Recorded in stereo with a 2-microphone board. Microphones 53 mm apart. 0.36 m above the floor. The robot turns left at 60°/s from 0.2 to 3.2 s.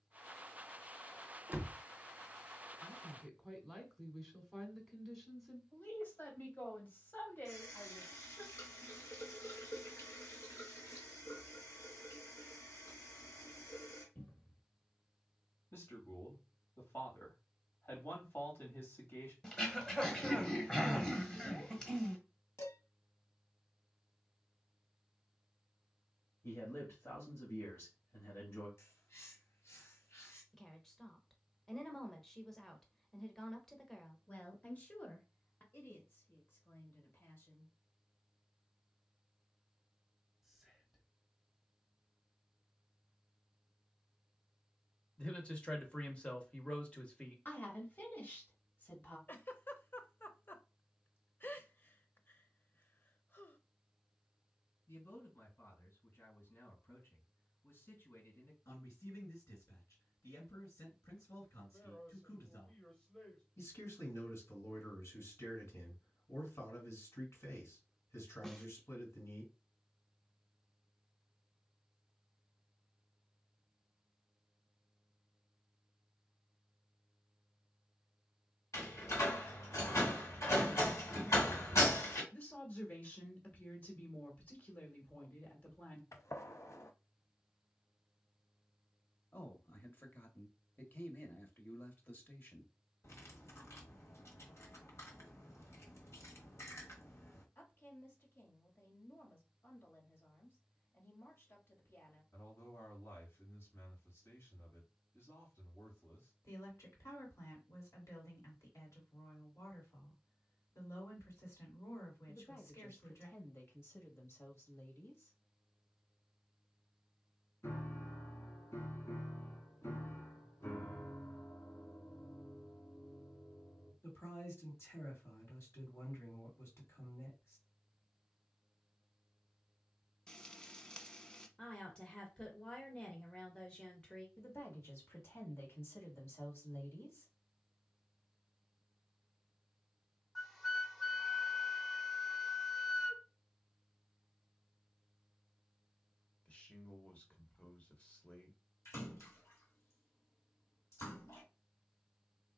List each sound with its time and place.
1.5 s a door slam: 30° right (ahead or behind), 0.7 m; by 1.8 s 40° right (ahead or behind), 0.7 m
2.8 s a woman speaking: 15° left (ahead or behind), 1.3 m; by 5.6 s centre (ahead or behind), 1.3 m
5.7 s a woman speaking: 40° left (ahead or behind), 2 m
7.5 s a running tap: 75° left (ahead or behind), 2.5 m
14.2 s a cupboard door: 35° left (ahead or behind), 1.5 m
15.7 s a man speaking: 50° left (ahead or behind), 2.5 m
19.4 s throat clearing: 15° left (ahead or behind), 1.4 m
22.6 s dishes clattering: 70° left (ahead or behind), 1.4 m
26.4 s a man speaking: 60° left (ahead or behind), 1.7 m
28.8 s a bird: 60° left (ahead or behind), 1.6 m
30.5 s a woman speaking: 10° left (ahead or behind), 1.0 m
34.3 s a woman speaking: 30° left (ahead or behind), 1.4 m
35.7 s a woman speaking: 50° left (ahead or behind), 2.5 m
40.4 s whispering: centre (ahead or behind), 1.5 m
45.2 s a man speaking: 25° left (ahead or behind), 1.0 m
47.5 s a woman speaking: 35° left (ahead or behind), 1.8 m
49.3 s a giggle: 40° left (ahead or behind), 0.6 m
54.9 s a man speaking: 50° left (ahead or behind), 3 m
58.6 s a man speaking: 70° left (ahead or behind), 3 m
61.7 s a man speaking: 15° left (ahead or behind), 1.4 m
63.6 s a man speaking: 65° left (ahead or behind), 2.5 m
68.4 s a snare drum: 5° left (ahead or behind), 0.6 m
78.7 s a door slam: 70° left (ahead or behind), 3 m
82.3 s a woman speaking: 40° left (ahead or behind), 1.6 m
86.1 s a gunshot: 65° left (ahead or behind), 0.6 m
89.3 s a man speaking: 40° left (ahead or behind), 1.1 m
93.0 s cutlery clinking: 60° left (ahead or behind), 1.1 m
97.5 s a woman speaking: 50° left (ahead or behind), 2.0 m
102.3 s a man speaking: 50° left (ahead or behind), 2.5 m
106.4 s a woman speaking: 70° left (ahead or behind), 2.5 m
112.3 s a woman speaking: 55° left (ahead or behind), 1.5 m
117.6 s a piano: 55° left (ahead or behind), 1.1 m
124.0 s a man speaking: 60° left (ahead or behind), 2.5 m
130.3 s frying: 15° left (ahead or behind), 0.7 m
131.6 s a woman speaking: 20° left (ahead or behind), 1.2 m
134.4 s a woman speaking: 55° left (ahead or behind), 2.5 m
140.3 s a flute: centre (ahead or behind), 0.9 m
146.4 s a man speaking: 25° left (ahead or behind), 0.9 m
148.8 s a splash: 65° left (ahead or behind), 3 m